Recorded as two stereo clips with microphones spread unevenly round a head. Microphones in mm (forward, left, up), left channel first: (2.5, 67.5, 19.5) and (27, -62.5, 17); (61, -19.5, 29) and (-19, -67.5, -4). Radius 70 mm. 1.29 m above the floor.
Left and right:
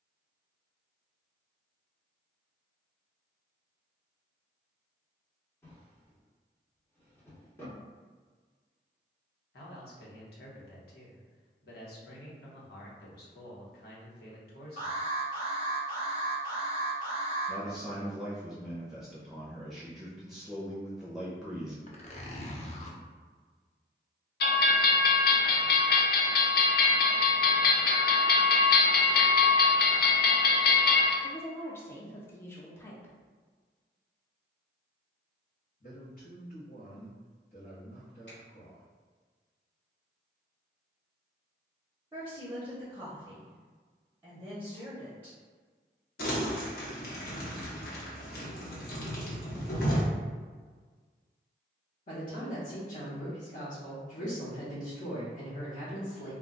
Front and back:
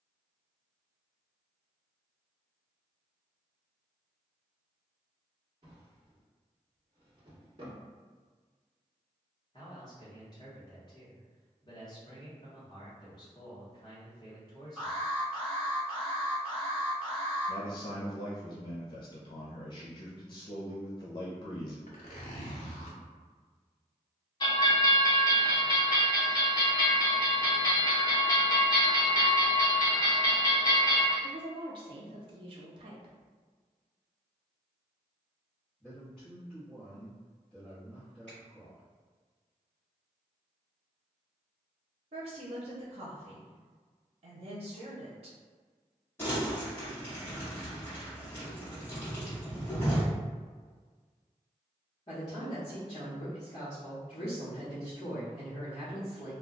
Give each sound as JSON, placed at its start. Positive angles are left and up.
{"t": 5.6, "sound": "a drawer", "azimuth_deg": 155, "distance_m": 1.0}
{"t": 9.5, "sound": "a man speaking", "azimuth_deg": 95, "distance_m": 1.0}
{"t": 14.8, "sound": "an alarm", "azimuth_deg": 115, "distance_m": 1.5}
{"t": 17.5, "sound": "a man speaking", "azimuth_deg": 10, "distance_m": 0.5}
{"t": 21.9, "sound": "a zipper", "azimuth_deg": 70, "distance_m": 0.7}
{"t": 24.4, "sound": "a bell", "azimuth_deg": 100, "distance_m": 0.5}
{"t": 31.2, "sound": "a woman speaking", "azimuth_deg": 175, "distance_m": 0.6}
{"t": 35.8, "sound": "a man speaking", "azimuth_deg": 125, "distance_m": 1.0}
{"t": 38.3, "sound": "a finger snap", "azimuth_deg": 115, "distance_m": 1.7}
{"t": 42.1, "sound": "a woman speaking", "azimuth_deg": -155, "distance_m": 0.7}
{"t": 46.2, "sound": "crumpling", "azimuth_deg": 95, "distance_m": 0.9}
{"t": 52.1, "sound": "a man speaking", "azimuth_deg": 95, "distance_m": 1.0}